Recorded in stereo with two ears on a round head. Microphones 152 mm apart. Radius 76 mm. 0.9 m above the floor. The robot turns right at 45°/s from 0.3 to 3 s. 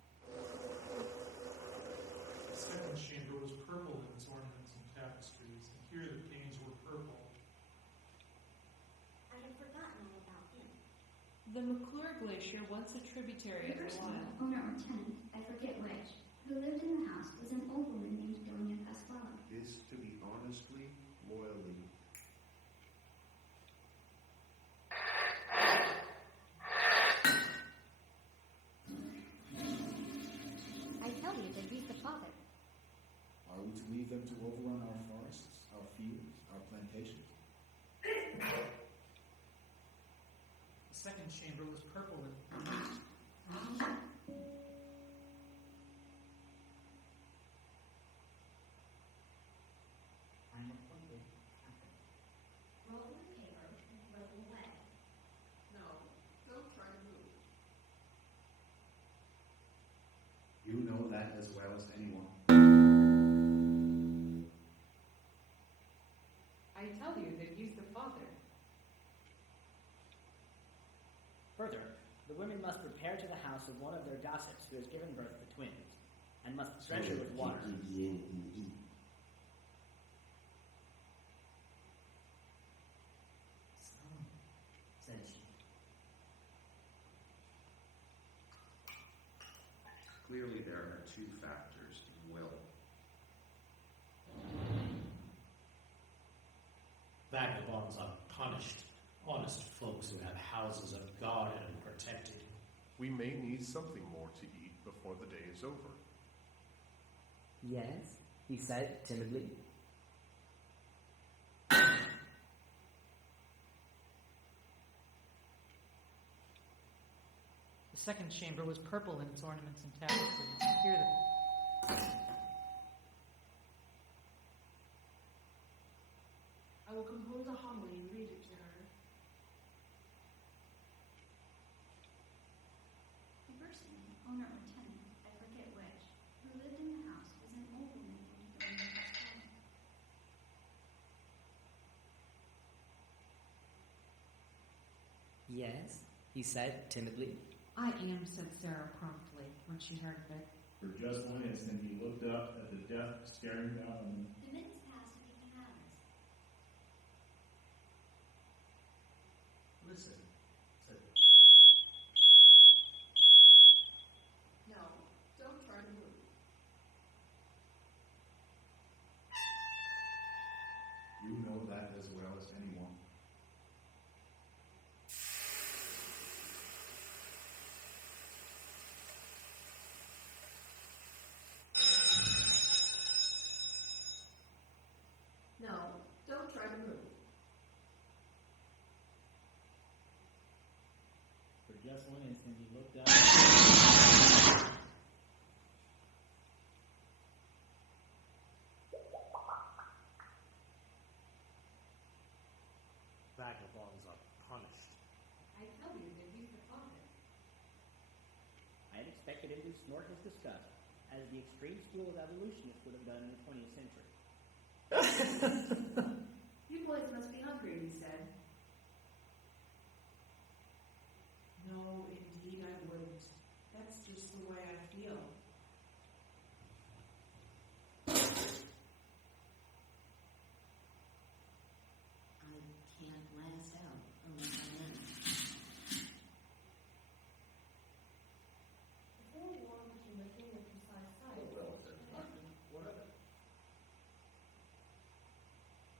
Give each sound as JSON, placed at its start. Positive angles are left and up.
{"t": 2.5, "sound": "a man speaking", "side_deg": -70, "distance_m": 2.5}
{"t": 9.3, "sound": "a woman speaking", "side_deg": -40, "distance_m": 2.0}
{"t": 11.5, "sound": "a woman speaking", "side_deg": 35, "distance_m": 1.0}
{"t": 13.7, "sound": "a woman speaking", "side_deg": 65, "distance_m": 4.0}
{"t": 19.5, "sound": "a man speaking", "side_deg": -50, "distance_m": 1.2}
{"t": 22.1, "sound": "a finger snap", "side_deg": 10, "distance_m": 1.6}
{"t": 24.9, "sound": "breathing", "side_deg": 5, "distance_m": 0.7}
{"t": 27.2, "sound": "hammering", "side_deg": 55, "distance_m": 0.6}
{"t": 28.8, "sound": "a toilet flushing", "side_deg": 80, "distance_m": 3.5}
{"t": 31.0, "sound": "a woman speaking", "side_deg": -20, "distance_m": 0.8}
{"t": 33.5, "sound": "a man speaking", "side_deg": -35, "distance_m": 1.0}
{"t": 38.0, "sound": "a sneeze", "side_deg": 80, "distance_m": 4.5}
{"t": 40.9, "sound": "a man speaking", "side_deg": 55, "distance_m": 1.3}
{"t": 42.5, "sound": "chopping", "side_deg": 80, "distance_m": 2.0}
{"t": 44.3, "sound": "a guitar", "side_deg": -25, "distance_m": 1.0}
{"t": 50.5, "sound": "a man speaking", "side_deg": 20, "distance_m": 3.0}
{"t": 52.8, "sound": "a woman speaking", "side_deg": -85, "distance_m": 4.0}
{"t": 55.7, "sound": "a woman speaking", "side_deg": 75, "distance_m": 4.0}
{"t": 60.6, "sound": "a man speaking", "side_deg": 45, "distance_m": 2.0}
{"t": 62.5, "sound": "a guitar", "side_deg": -65, "distance_m": 0.5}
{"t": 66.8, "sound": "a woman speaking", "side_deg": 5, "distance_m": 3.0}
{"t": 71.6, "sound": "a man speaking", "side_deg": 35, "distance_m": 0.9}
{"t": 76.8, "sound": "a man speaking", "side_deg": 70, "distance_m": 2.5}
{"t": 83.8, "sound": "a man speaking", "side_deg": 40, "distance_m": 3.5}
{"t": 88.5, "sound": "dripping", "side_deg": 20, "distance_m": 1.6}
{"t": 90.2, "sound": "a man speaking", "side_deg": 75, "distance_m": 1.1}
{"t": 94.3, "sound": "a whoosh", "side_deg": -35, "distance_m": 1.8}
{"t": 97.3, "sound": "a man speaking", "side_deg": -45, "distance_m": 1.6}
{"t": 103.0, "sound": "a man speaking", "side_deg": 0, "distance_m": 0.9}
{"t": 107.6, "sound": "a man speaking", "side_deg": -10, "distance_m": 0.5}
{"t": 111.7, "sound": "hammering", "side_deg": -80, "distance_m": 3.5}
{"t": 117.9, "sound": "a man speaking", "side_deg": -5, "distance_m": 0.8}
{"t": 120.1, "sound": "a doorbell", "side_deg": -5, "distance_m": 3.0}
{"t": 121.8, "sound": "tearing paper", "side_deg": -15, "distance_m": 1.6}
{"t": 126.9, "sound": "a woman speaking", "side_deg": -10, "distance_m": 3.0}
{"t": 133.5, "sound": "a woman speaking", "side_deg": -75, "distance_m": 1.7}
{"t": 138.6, "sound": "tapping", "side_deg": 70, "distance_m": 4.0}
{"t": 145.5, "sound": "a man speaking", "side_deg": -40, "distance_m": 0.7}
{"t": 147.8, "sound": "a woman speaking", "side_deg": 25, "distance_m": 0.7}
{"t": 150.8, "sound": "a man speaking", "side_deg": 60, "distance_m": 1.6}
{"t": 154.4, "sound": "a woman speaking", "side_deg": 75, "distance_m": 1.8}
{"t": 159.8, "sound": "a man speaking", "side_deg": 65, "distance_m": 4.0}
{"t": 161.2, "sound": "a fire alarm", "side_deg": -45, "distance_m": 2.5}
{"t": 164.7, "sound": "a woman speaking", "side_deg": 30, "distance_m": 2.0}
{"t": 169.3, "sound": "a trumpet", "side_deg": 45, "distance_m": 1.4}
{"t": 171.2, "sound": "a man speaking", "side_deg": 50, "distance_m": 1.4}
{"t": 175.1, "sound": "frying", "side_deg": -45, "distance_m": 0.7}
{"t": 181.7, "sound": "a bell", "side_deg": 15, "distance_m": 3.0}
{"t": 185.6, "sound": "a woman speaking", "side_deg": 60, "distance_m": 1.3}
{"t": 191.7, "sound": "a man speaking", "side_deg": 35, "distance_m": 0.8}
{"t": 193.1, "sound": "a scream", "side_deg": -35, "distance_m": 1.1}
{"t": 198.9, "sound": "a pop", "side_deg": -20, "distance_m": 1.5}
{"t": 203.4, "sound": "a man speaking", "side_deg": 20, "distance_m": 0.7}
{"t": 205.5, "sound": "a woman speaking", "side_deg": 75, "distance_m": 3.5}
{"t": 208.9, "sound": "a man speaking", "side_deg": -50, "distance_m": 0.5}
{"t": 214.9, "sound": "a giggle", "side_deg": -15, "distance_m": 0.6}
{"t": 216.7, "sound": "a woman speaking", "side_deg": 75, "distance_m": 4.5}
{"t": 221.6, "sound": "a woman speaking", "side_deg": 50, "distance_m": 2.0}
{"t": 226.6, "sound": "a pop", "side_deg": -30, "distance_m": 1.1}
{"t": 232.4, "sound": "a woman speaking", "side_deg": 80, "distance_m": 1.6}
{"t": 234.4, "sound": "a bird", "side_deg": 70, "distance_m": 4.0}
{"t": 239.2, "sound": "a woman speaking", "side_deg": 40, "distance_m": 3.0}
{"t": 241.3, "sound": "a man speaking", "side_deg": 15, "distance_m": 2.0}